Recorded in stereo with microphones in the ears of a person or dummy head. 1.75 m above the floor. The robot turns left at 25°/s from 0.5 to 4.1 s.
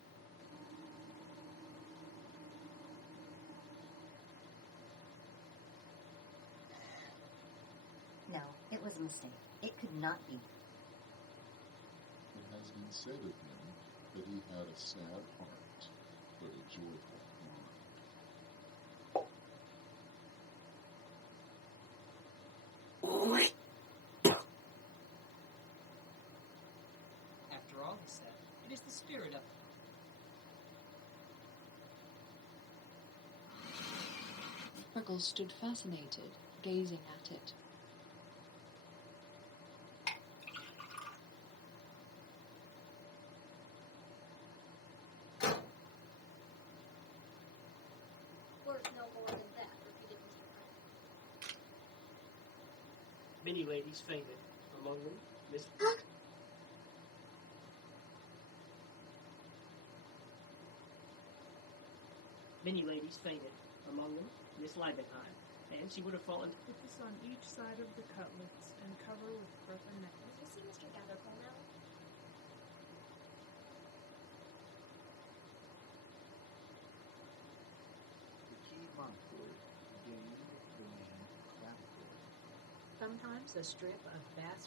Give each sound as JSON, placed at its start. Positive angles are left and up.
{"t": 6.7, "sound": "a squeak", "side_deg": 60, "distance_m": 1.3}
{"t": 8.3, "sound": "a woman speaking", "side_deg": 15, "distance_m": 0.9}
{"t": 12.3, "sound": "a man speaking", "side_deg": 35, "distance_m": 1.0}
{"t": 19.1, "sound": "a pop", "side_deg": 5, "distance_m": 0.5}
{"t": 23.0, "sound": "throat clearing", "side_deg": 15, "distance_m": 0.7}
{"t": 27.5, "sound": "a man speaking", "side_deg": 80, "distance_m": 1.4}
{"t": 33.5, "sound": "breathing", "side_deg": 70, "distance_m": 0.8}
{"t": 35.0, "sound": "a woman speaking", "side_deg": 30, "distance_m": 0.7}
{"t": 40.1, "sound": "a clink", "side_deg": 35, "distance_m": 1.2}
{"t": 45.4, "sound": "a door slam", "side_deg": 60, "distance_m": 1.1}
{"t": 48.6, "sound": "a woman speaking", "side_deg": 90, "distance_m": 1.3}
{"t": 51.4, "sound": "a camera shutter", "side_deg": -45, "distance_m": 0.7}
{"t": 53.4, "sound": "a man speaking", "side_deg": 80, "distance_m": 1.4}
{"t": 55.8, "sound": "a gasp", "side_deg": 60, "distance_m": 1.5}
{"t": 62.6, "sound": "a man speaking", "side_deg": 85, "distance_m": 0.9}
{"t": 66.7, "sound": "a woman speaking", "side_deg": 40, "distance_m": 0.5}
{"t": 70.2, "sound": "a woman speaking", "side_deg": 60, "distance_m": 1.0}
{"t": 78.5, "sound": "a man speaking", "side_deg": 30, "distance_m": 0.8}
{"t": 83.0, "sound": "a woman speaking", "side_deg": -75, "distance_m": 0.7}